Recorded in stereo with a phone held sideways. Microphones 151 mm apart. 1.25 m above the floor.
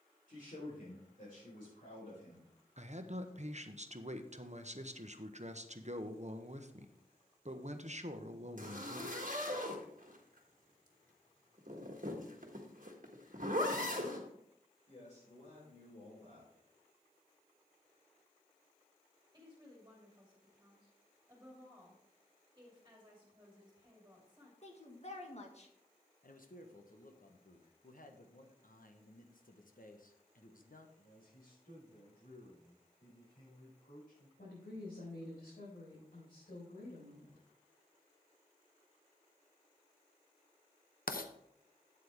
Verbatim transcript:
She showed him that she was proud of him. I had not patience to wait till my sisters were dressed to go along with me, but went ashore alone with her. Yes, the lad knew all that. It is really wonderful, said the Count. Above all, if, as I suppose, it is payable at sun. Thank you very much. And it was fearful to look on Booth, who had but one eye in the midst of his face, and it was not. As he stood there drearily, he became reproached. By degrees I made a discovery of still greater moment.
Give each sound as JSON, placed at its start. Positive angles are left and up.
{"t": 0.3, "sound": "a man speaking", "side_deg": 65, "distance_m": 4.5}
{"t": 2.8, "sound": "a man speaking", "side_deg": -50, "distance_m": 0.8}
{"t": 8.6, "sound": "a zipper", "side_deg": -60, "distance_m": 1.5}
{"t": 14.9, "sound": "a man speaking", "side_deg": 50, "distance_m": 5.0}
{"t": 19.3, "sound": "a woman speaking", "side_deg": -15, "distance_m": 3.0}
{"t": 24.6, "sound": "a woman speaking", "side_deg": 45, "distance_m": 1.6}
{"t": 26.2, "sound": "a man speaking", "side_deg": 65, "distance_m": 1.2}
{"t": 31.0, "sound": "a man speaking", "side_deg": 75, "distance_m": 5.5}
{"t": 34.4, "sound": "a woman speaking", "side_deg": 85, "distance_m": 4.5}
{"t": 41.1, "sound": "writing", "side_deg": 70, "distance_m": 0.7}